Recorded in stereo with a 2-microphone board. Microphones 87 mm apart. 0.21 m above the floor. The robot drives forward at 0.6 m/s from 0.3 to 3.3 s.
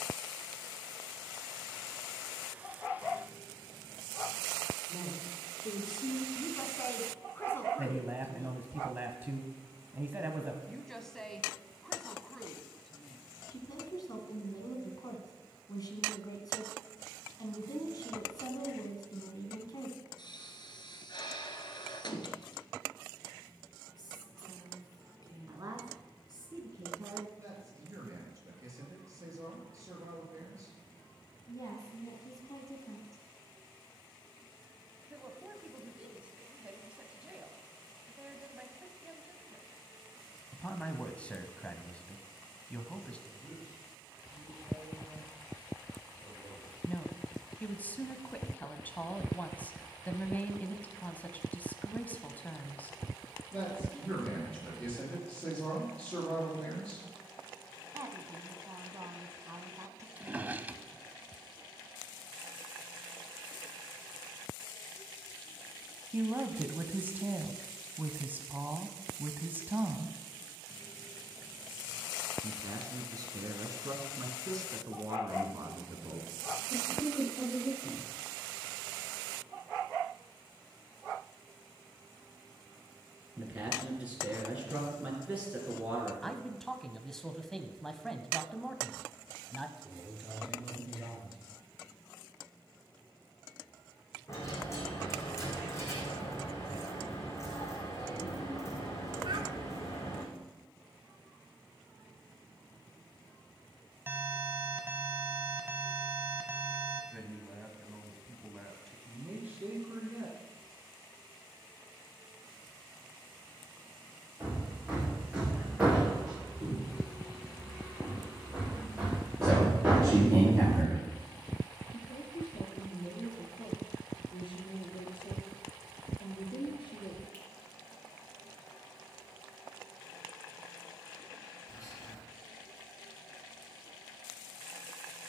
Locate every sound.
4.9 s a woman speaking: 40° left (ahead or behind), 4.5 m
6.3 s a woman speaking: 25° left (ahead or behind), 1.5 m
7.8 s a man speaking: 20° right (ahead or behind), 1.1 m
10.7 s a woman speaking: 5° left (ahead or behind), 1.2 m
13.5 s a woman speaking: 45° left (ahead or behind), 2 m
20.2 s a pop: 60° left (ahead or behind), 1.3 m
24.0 s a woman speaking: 45° left (ahead or behind), 5 m
25.5 s a woman speaking: 40° right (ahead or behind), 2.0 m
27.4 s a man speaking: 35° right (ahead or behind), 4.5 m
31.5 s a woman speaking: 40° left (ahead or behind), 5 m
35.1 s a woman speaking: 15° right (ahead or behind), 1.3 m
40.5 s a man speaking: 15° left (ahead or behind), 1.2 m
43.3 s a man speaking: 15° right (ahead or behind), 5 m
46.9 s a woman speaking: 20° left (ahead or behind), 1.0 m
53.5 s a man speaking: 10° left (ahead or behind), 7 m
57.9 s a woman speaking: 35° right (ahead or behind), 1.3 m
60.2 s a drawer: 20° right (ahead or behind), 0.6 m
66.1 s a woman speaking: 20° right (ahead or behind), 1.0 m
72.4 s a man speaking: 40° right (ahead or behind), 2 m
76.7 s a man speaking: 5° right (ahead or behind), 6.5 m
83.4 s a man speaking: 15° right (ahead or behind), 3.5 m
86.2 s a man speaking: 5° left (ahead or behind), 1.0 m
89.8 s a man speaking: 5° right (ahead or behind), 3.5 m
94.3 s a dropped coin: 35° left (ahead or behind), 4.5 m
99.2 s a child speaking: 60° right (ahead or behind), 1.7 m
104.1 s an alarm: 25° right (ahead or behind), 1.2 m
107.1 s a man speaking: centre (ahead or behind), 1.7 m
109.0 s a man speaking: 25° right (ahead or behind), 2.5 m
114.4 s hammering: 15° right (ahead or behind), 6.5 m
119.4 s a man speaking: 25° right (ahead or behind), 6.5 m
121.9 s a woman speaking: 70° left (ahead or behind), 3.5 m
127.3 s a finger snap: 25° left (ahead or behind), 4 m
131.7 s whispering: 40° left (ahead or behind), 4 m